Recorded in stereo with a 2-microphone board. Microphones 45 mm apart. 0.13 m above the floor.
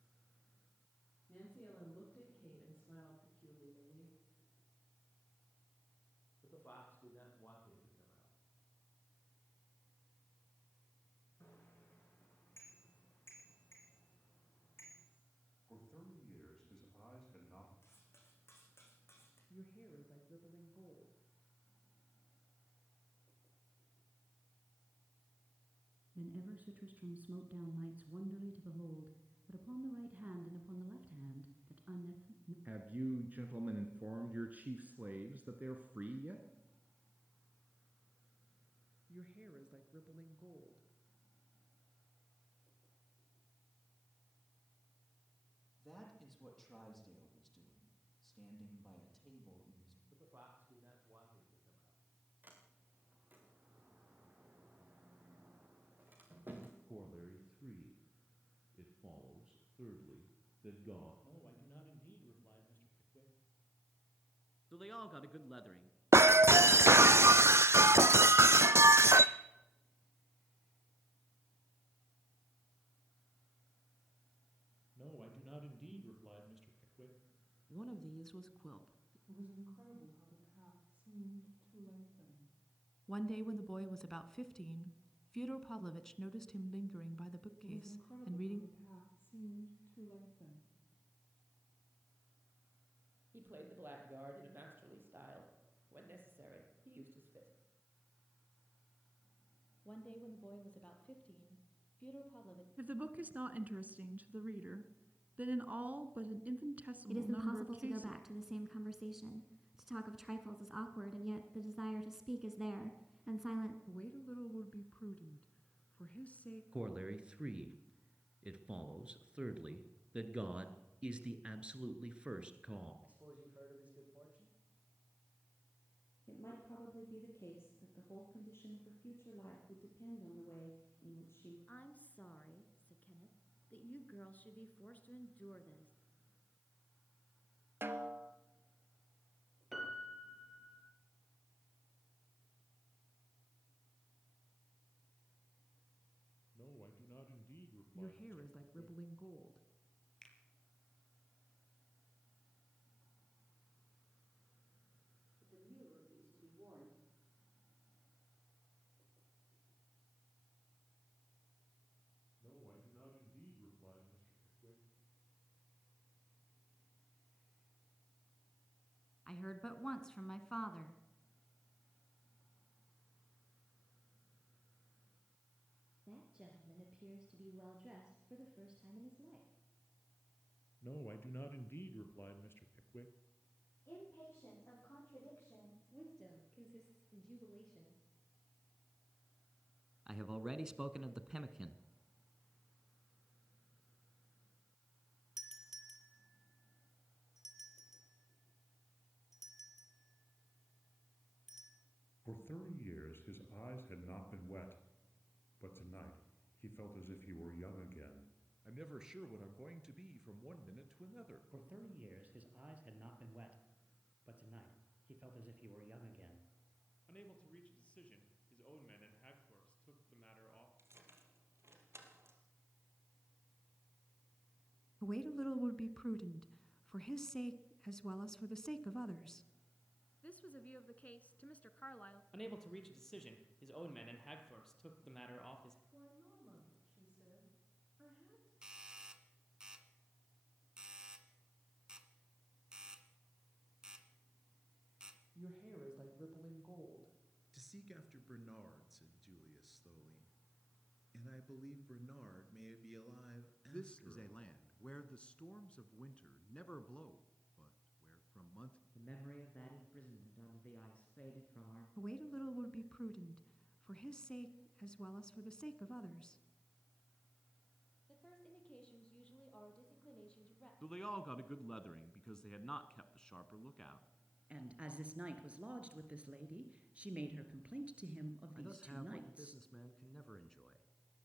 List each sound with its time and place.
1.3 s a woman speaking: 45° left (ahead or behind), 8.5 m
6.4 s a man speaking: 45° left (ahead or behind), 7 m
11.4 s a bicycle bell: 75° left (ahead or behind), 7 m
15.7 s a man speaking: 15° left (ahead or behind), 8.5 m
17.8 s cutlery clinking: 70° left (ahead or behind), 6 m
19.5 s a woman speaking: 30° left (ahead or behind), 3 m
26.1 s a woman speaking: 35° right (ahead or behind), 1.9 m
32.6 s a man speaking: 35° right (ahead or behind), 1.4 m
39.1 s a woman speaking: 25° right (ahead or behind), 2.5 m
45.8 s a man speaking: 5° left (ahead or behind), 6 m
50.1 s a man speaking: 50° right (ahead or behind), 7 m
52.4 s a sliding door: 45° right (ahead or behind), 5.5 m
56.9 s a man speaking: 20° right (ahead or behind), 2.5 m
61.2 s a man speaking: 50° left (ahead or behind), 4.5 m
64.7 s a man speaking: 10° left (ahead or behind), 1.5 m
66.1 s breaking glass: 80° right, 0.6 m
75.0 s a man speaking: 10° right (ahead or behind), 4.5 m
77.7 s a woman speaking: 15° left (ahead or behind), 1.4 m
79.3 s a woman speaking: 30° right (ahead or behind), 6.5 m
83.1 s a woman speaking: 15° left (ahead or behind), 1.2 m
87.6 s a woman speaking: 50° left (ahead or behind), 3 m
93.3 s a woman speaking: 50° right (ahead or behind), 4 m
99.8 s a woman speaking: 25° left (ahead or behind), 3.5 m
102.8 s a woman speaking: 35° right (ahead or behind), 1.2 m
107.1 s a woman speaking: 10° right (ahead or behind), 1.3 m
113.9 s a woman speaking: 30° left (ahead or behind), 1.2 m
116.7 s a man speaking: 25° right (ahead or behind), 1.7 m
123.0 s a man speaking: 30° right (ahead or behind), 6.5 m
126.3 s a woman speaking: 65° left (ahead or behind), 3.5 m
131.7 s a woman speaking: 35° left (ahead or behind), 2 m
137.8 s a snare drum: 55° right (ahead or behind), 1.4 m
139.7 s a piano: 5° right (ahead or behind), 4 m
146.5 s a man speaking: 60° left (ahead or behind), 3 m
147.9 s a woman speaking: 20° left (ahead or behind), 1.3 m
150.2 s a finger snap: 15° left (ahead or behind), 3.5 m
155.4 s a woman speaking: 55° right (ahead or behind), 8 m
162.4 s a man speaking: 10° left (ahead or behind), 6.5 m
169.3 s a woman speaking: 15° left (ahead or behind), 1.2 m
176.1 s a woman speaking: 20° right (ahead or behind), 3 m
180.8 s a man speaking: 60° left (ahead or behind), 2 m
183.8 s a woman speaking: 60° left (ahead or behind), 9.5 m
185.9 s a woman speaking: 10° left (ahead or behind), 3.5 m
190.1 s a man speaking: 15° right (ahead or behind), 1.1 m
195.4 s a doorbell: 10° right (ahead or behind), 3.5 m
202.2 s a man speaking: 60° left (ahead or behind), 2.5 m
208.7 s a man speaking: 15° right (ahead or behind), 2 m
211.5 s a man speaking: 35° right (ahead or behind), 3 m
217.1 s a man speaking: 25° left (ahead or behind), 3.5 m
220.8 s keys jangling: 70° right (ahead or behind), 2.5 m
225.0 s a woman speaking: 15° left (ahead or behind), 1.0 m
230.2 s a woman speaking: 35° left (ahead or behind), 1.2 m
232.3 s a man speaking: 10° left (ahead or behind), 3 m
235.9 s a woman speaking: 25° right (ahead or behind), 7 m
238.6 s a doorbell: 15° right (ahead or behind), 1.7 m
245.3 s a woman speaking: 20° right (ahead or behind), 5.5 m
247.5 s a man speaking: 5° right (ahead or behind), 2 m
253.7 s a man speaking: 25° left (ahead or behind), 1.3 m
258.9 s a man speaking: 30° left (ahead or behind), 2 m
262.0 s a woman speaking: 20° left (ahead or behind), 1.4 m
268.1 s a woman speaking: 25° left (ahead or behind), 4.5 m
270.8 s a man speaking: 20° left (ahead or behind), 1.0 m
274.5 s a woman speaking: 30° right (ahead or behind), 2 m
278.6 s a man speaking: 15° left (ahead or behind), 1.4 m